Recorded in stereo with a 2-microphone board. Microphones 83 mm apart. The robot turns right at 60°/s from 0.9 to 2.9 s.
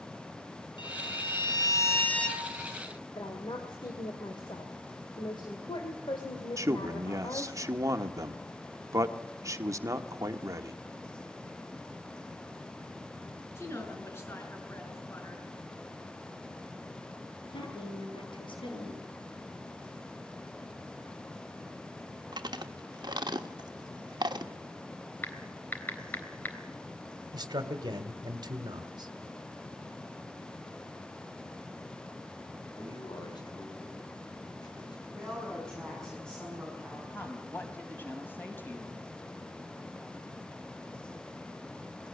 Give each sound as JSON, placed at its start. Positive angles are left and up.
{"t": 0.8, "sound": "a violin", "azimuth_deg": 90, "distance_m": 2.0}
{"t": 3.1, "sound": "a woman speaking", "side_deg": 65, "distance_m": 2.5}
{"t": 6.6, "sound": "a man speaking", "side_deg": -40, "distance_m": 1.2}
{"t": 13.6, "sound": "a woman speaking", "side_deg": 30, "distance_m": 7.0}
{"t": 17.5, "sound": "a woman speaking", "side_deg": 80, "distance_m": 9.0}
{"t": 22.3, "sound": "chewing", "side_deg": -55, "distance_m": 1.3}
{"t": 25.2, "sound": "typing on a keyboard", "side_deg": 25, "distance_m": 3.0}
{"t": 27.3, "sound": "a man speaking", "side_deg": -55, "distance_m": 1.6}
{"t": 32.8, "sound": "a man speaking", "side_deg": 55, "distance_m": 5.0}
{"t": 35.1, "sound": "a woman speaking", "side_deg": 10, "distance_m": 6.5}
{"t": 37.1, "sound": "a woman speaking", "side_deg": 25, "distance_m": 4.5}